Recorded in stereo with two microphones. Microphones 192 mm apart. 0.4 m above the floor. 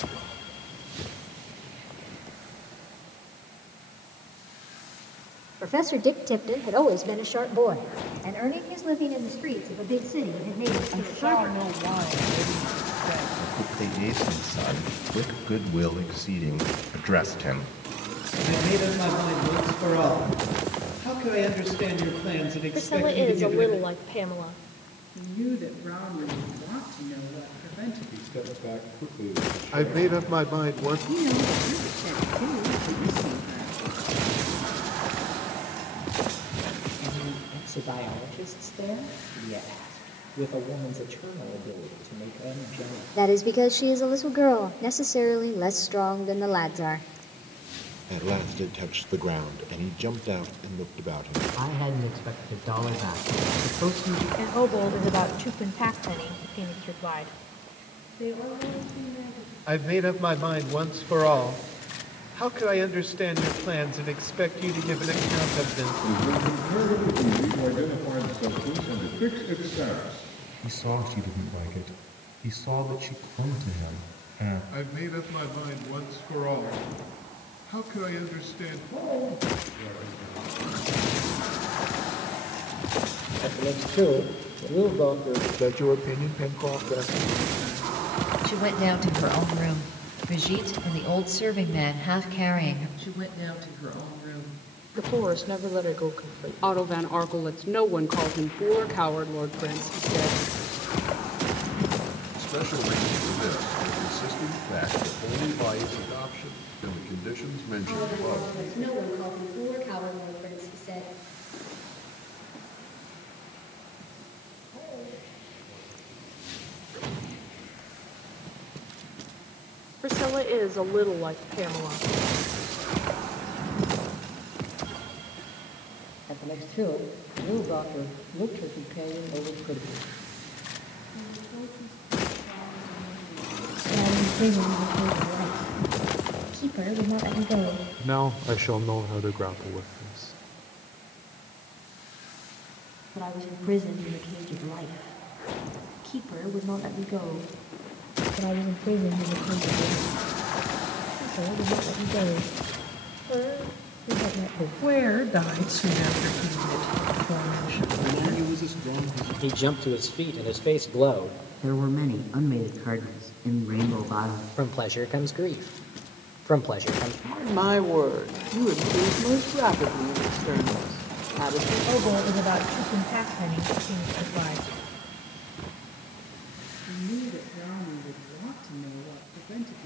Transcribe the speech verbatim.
Professor Dick Tipton had always been a sharp boy, and earning his living in the streets of a big city had made him too sharp. I shall know why the Jason's son, with goodwill exceeding, addressed him. I made up my mind once for all. How can I understand your plans and expect Priscilla is a little like Pamela. He knew that Ron would want to know what prevented him. He steps back quickly. I've made up my mind once. You know that you could check too, but you see that. Any exobiologists there? He asked, with a woman's eternal ability to make ungenerous. That is because she is a little girl, necessarily less strong than the lads are. At last it touched the ground, and he jumped out and looked about him. I hadn't expected a dollar back. Supposed to... An obold is about twopence halfpenny, Phoenix replied. I've made up my mind once for all. How could I understand your plans and expect you to give an account of them? It's incredibly easy to identify the substance and to fix its status. He saw she didn't like it. He saw that she clung to him, and... I've made up my mind once for all. How could I understand? Oh. At the next pill, the little doctor... Is that your opinion, Pencroft? Asked. She went down to her own room. Brigitte and the old serving man half carrying her. She went down to her own room. The forest never let her go complete. Otto van Arkel lets no one call him fool or coward, Lord Prince, he said. The special reason for this will consist in the fact that only by its adoption and the conditions mentioned above. Lets no one call him fool or coward, Lord Prince, he said. Priscilla is a little like Pamela. At the next hill, the little doctor looked her companion over critically. While imprisoned the cage of life, the keeper would not let me go. Now I shall know how to grapple with this. But I was imprisoned in the cage of life. The keeper would not let me go. But I was imprisoned in the cage of life. The keeper would not let me go. Her who had met her. Where died soon after he writ the aforementioned letter. Pneumonia was a strong position. He jumped to his feet and his face glowed. There were many unmated cardinals in Rainbow Bottom. From pleasure comes grief. From pleasure comes... On my word, you improved most rapidly in externals. Habit... An obol is about twopence halfpenny, Phoenix replied. He knew that Brownie would want to know what prevented him.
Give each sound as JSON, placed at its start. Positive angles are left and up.
{"t": 5.6, "sound": "a woman speaking", "side_deg": -15, "distance_m": 1.5}
{"t": 10.9, "sound": "a woman speaking", "side_deg": -40, "distance_m": 2.0}
{"t": 13.4, "sound": "a man speaking", "side_deg": 60, "distance_m": 1.7}
{"t": 18.4, "sound": "a man speaking", "side_deg": 60, "distance_m": 7.5}
{"t": 22.8, "sound": "a woman speaking", "side_deg": 35, "distance_m": 0.9}
{"t": 25.1, "sound": "a woman speaking", "side_deg": 75, "distance_m": 6.5}
{"t": 28.1, "sound": "a man speaking", "side_deg": 70, "distance_m": 7.0}
{"t": 29.7, "sound": "a man speaking", "side_deg": -15, "distance_m": 1.0}
{"t": 31.1, "sound": "a woman speaking", "side_deg": -50, "distance_m": 3.5}
{"t": 37.0, "sound": "a man speaking", "side_deg": 35, "distance_m": 5.5}
{"t": 43.1, "sound": "a woman speaking", "side_deg": 15, "distance_m": 0.9}
{"t": 48.1, "sound": "a man speaking", "side_deg": -35, "distance_m": 1.0}
{"t": 51.5, "sound": "a man speaking", "side_deg": -25, "distance_m": 1.8}
{"t": 54.4, "sound": "a woman speaking", "side_deg": 35, "distance_m": 1.5}
{"t": 58.2, "sound": "a woman speaking", "side_deg": 80, "distance_m": 8.0}
{"t": 59.7, "sound": "a man speaking", "side_deg": -5, "distance_m": 1.7}
{"t": 66.0, "sound": "a man speaking", "side_deg": 80, "distance_m": 5.0}
{"t": 70.6, "sound": "a man speaking", "side_deg": -55, "distance_m": 2.5}
{"t": 74.7, "sound": "a man speaking", "side_deg": 70, "distance_m": 3.5}
{"t": 78.9, "sound": "a man speaking", "side_deg": 65, "distance_m": 5.5}
{"t": 83.4, "sound": "a man speaking", "side_deg": 30, "distance_m": 1.8}
{"t": 85.5, "sound": "a man speaking", "side_deg": 15, "distance_m": 0.9}
{"t": 88.4, "sound": "a woman speaking", "side_deg": 55, "distance_m": 2.0}
{"t": 93.0, "sound": "a woman speaking", "side_deg": 80, "distance_m": 4.5}
{"t": 95.0, "sound": "a woman speaking", "side_deg": -25, "distance_m": 1.2}
{"t": 96.6, "sound": "a woman speaking", "side_deg": 5, "distance_m": 0.9}
{"t": 102.3, "sound": "a man speaking", "side_deg": 60, "distance_m": 2.5}
{"t": 107.9, "sound": "a woman speaking", "side_deg": 55, "distance_m": 8.5}
{"t": 114.7, "sound": "a man speaking", "side_deg": 25, "distance_m": 9.5}
{"t": 120.0, "sound": "a woman speaking", "side_deg": -15, "distance_m": 0.8}
{"t": 126.3, "sound": "a man speaking", "side_deg": 50, "distance_m": 2.0}
{"t": 131.1, "sound": "a woman speaking", "side_deg": 75, "distance_m": 4.5}
{"t": 133.9, "sound": "a woman speaking", "side_deg": -45, "distance_m": 1.7}
{"t": 138.0, "sound": "a man speaking", "side_deg": -20, "distance_m": 0.8}
{"t": 143.2, "sound": "a woman speaking", "side_deg": 5, "distance_m": 4.0}
{"t": 148.4, "sound": "a woman speaking", "side_deg": 50, "distance_m": 1.4}
{"t": 154.8, "sound": "a woman speaking", "side_deg": 65, "distance_m": 1.9}
{"t": 158.0, "sound": "a man speaking", "side_deg": -55, "distance_m": 3.0}
{"t": 159.4, "sound": "a man speaking", "side_deg": 30, "distance_m": 1.3}
{"t": 161.6, "sound": "a man speaking", "side_deg": -15, "distance_m": 3.5}
{"t": 164.6, "sound": "a man speaking", "side_deg": 20, "distance_m": 1.0}
{"t": 167.2, "sound": "a woman speaking", "side_deg": -15, "distance_m": 1.1}
{"t": 171.7, "sound": "a woman speaking", "side_deg": -35, "distance_m": 1.8}
{"t": 176.9, "sound": "a woman speaking", "side_deg": 50, "distance_m": 4.5}